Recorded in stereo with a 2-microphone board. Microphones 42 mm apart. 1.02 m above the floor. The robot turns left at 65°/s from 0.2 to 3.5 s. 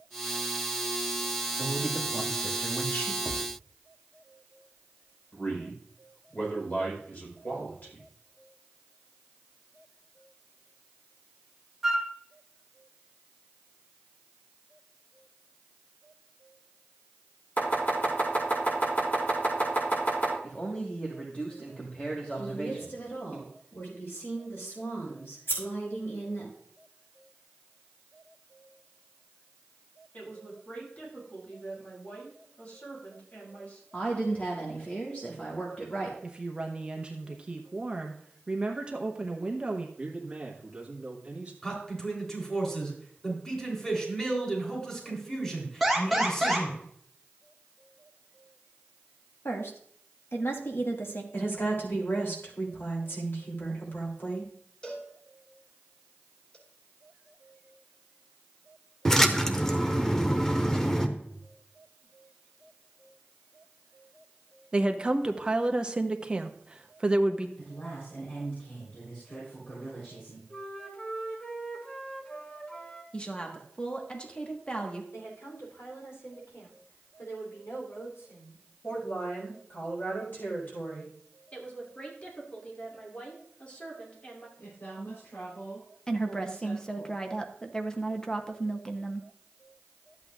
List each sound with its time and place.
1.6 s a man speaking: 140° right, 1.8 m; by 3.1 s 115° left, 1.8 m
3.2 s a thud: 40° left (ahead or behind), 0.8 m; by 3.5 s 50° left (ahead or behind), 0.8 m
5.3 s a man speaking: 45° left (ahead or behind), 4.5 m
11.8 s a flute: 10° right (ahead or behind), 0.7 m
17.6 s chopping: 45° left (ahead or behind), 5 m
20.4 s a man speaking: 30° left (ahead or behind), 1.4 m
22.4 s a woman speaking: 55° left (ahead or behind), 4.5 m
25.5 s scissors: 60° left (ahead or behind), 4 m
30.1 s a woman speaking: 45° left (ahead or behind), 6 m
33.9 s a woman speaking: 35° left (ahead or behind), 1.5 m
36.2 s a woman speaking: 25° right (ahead or behind), 0.9 m
40.0 s a man speaking: 20° right (ahead or behind), 1.4 m
41.6 s a man speaking: 15° left (ahead or behind), 3.5 m
45.8 s an alarm: centre (ahead or behind), 1.8 m
49.5 s a woman speaking: 70° left (ahead or behind), 1.5 m
51.3 s a woman speaking: 60° left (ahead or behind), 3 m
54.8 s a cowbell: 25° left (ahead or behind), 3 m
59.0 s a splash: 10° left (ahead or behind), 0.8 m
64.7 s a woman speaking: 20° right (ahead or behind), 0.9 m
67.6 s a man speaking: 55° left (ahead or behind), 4 m
70.5 s a flute: 25° left (ahead or behind), 1.7 m
73.1 s a woman speaking: 25° left (ahead or behind), 1.4 m
75.1 s a woman speaking: 85° left, 3.5 m
78.8 s a woman speaking: 50° left (ahead or behind), 5 m
81.5 s a woman speaking: 30° left (ahead or behind), 2.5 m
84.6 s a woman speaking: 80° left, 4 m
86.1 s a woman speaking: 15° left (ahead or behind), 0.9 m